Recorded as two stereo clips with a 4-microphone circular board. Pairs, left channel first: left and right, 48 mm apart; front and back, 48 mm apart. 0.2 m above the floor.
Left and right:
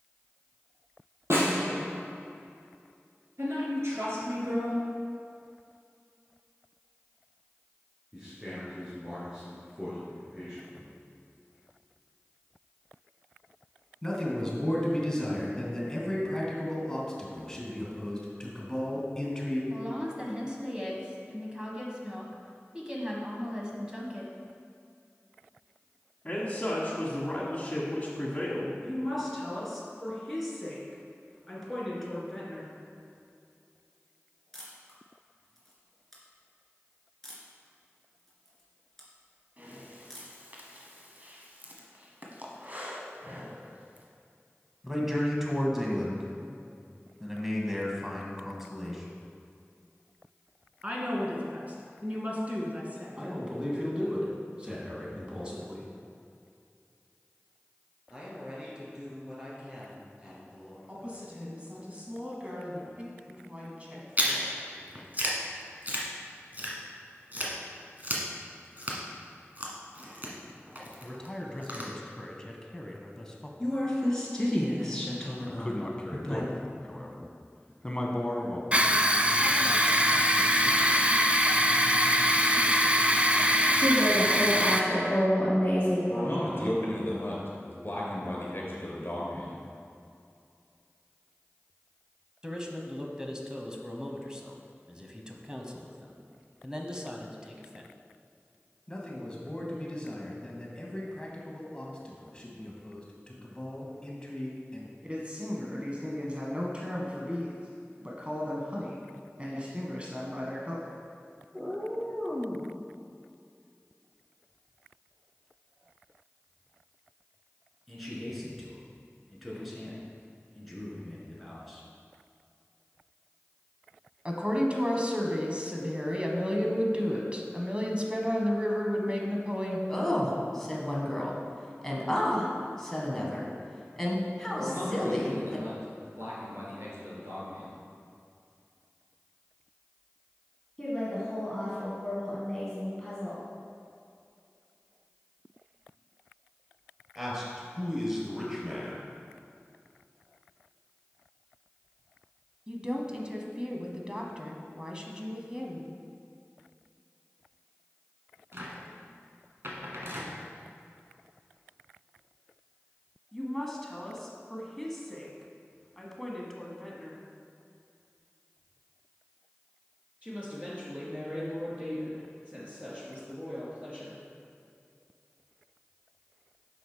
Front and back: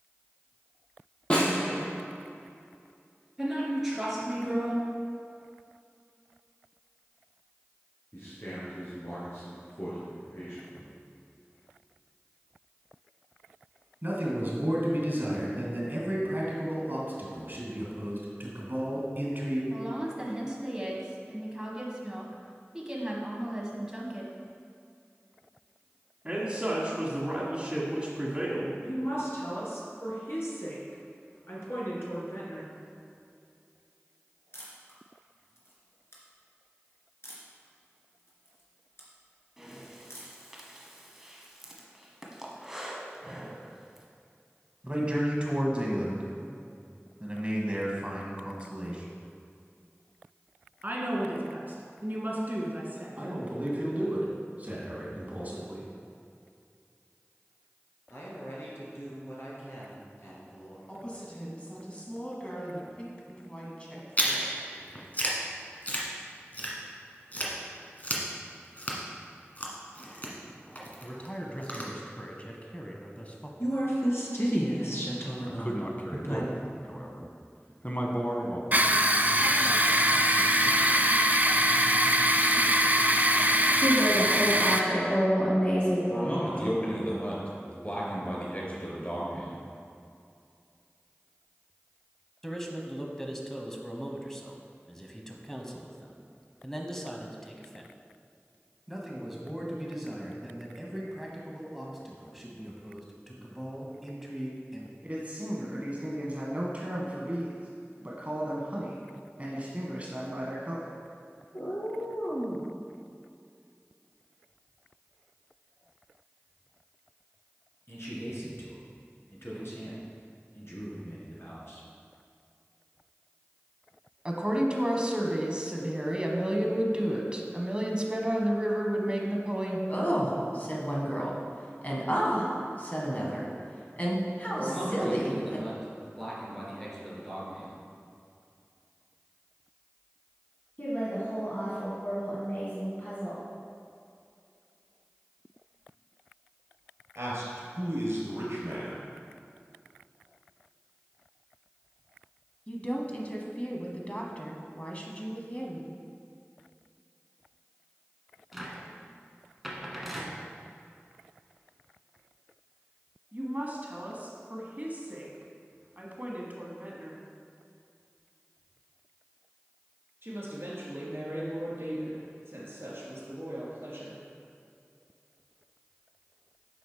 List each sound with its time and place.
1.3 s a snare drum: 70° right, 3 m
3.4 s a woman speaking: 100° right, 3 m
8.1 s a man speaking: 20° right, 3 m
14.0 s a man speaking: 165° left, 2 m
19.7 s a woman speaking: 130° right, 1.2 m
26.2 s a man speaking: 130° left, 1.5 m
28.8 s a woman speaking: 5° left, 3 m
34.5 s a camera shutter: 10° left, 2.5 m
39.6 s breathing: 105° right, 1.3 m
44.8 s a man speaking: 165° right, 1.4 m
50.8 s a woman speaking: 140° right, 1.9 m
53.2 s a man speaking: 150° right, 2 m
58.1 s a man speaking: 20° right, 3 m
60.9 s a woman speaking: 50° right, 1.8 m
64.2 s chewing: 45° right, 1.5 m
71.0 s a man speaking: 25° left, 1.1 m
73.6 s a woman speaking: 15° left, 2.5 m
75.5 s a man speaking: 30° left, 1.2 m
78.7 s crushing: 145° right, 0.5 m
83.8 s a woman speaking: 35° left, 3 m
86.1 s a man speaking: 50° left, 3 m
92.4 s a man speaking: 60° right, 0.9 m
98.9 s a man speaking: 95° left, 1.2 m
105.0 s a man speaking: 140° right, 1.3 m
111.5 s a cat meowing: 20° right, 1.7 m
117.9 s a man speaking: straight ahead, 2.5 m
124.2 s a woman speaking: 130° right, 1.1 m
129.9 s a woman speaking: 10° left, 1.7 m
134.6 s a man speaking: 85° right, 3 m
140.8 s a woman speaking: 10° left, 2 m
147.2 s a man speaking: 165° right, 3 m
152.7 s a woman speaking: 35° right, 1.2 m
158.5 s a cupboard door: 95° right, 1.4 m
163.3 s a woman speaking: 170° left, 1.6 m
170.2 s a woman speaking: 150° right, 3 m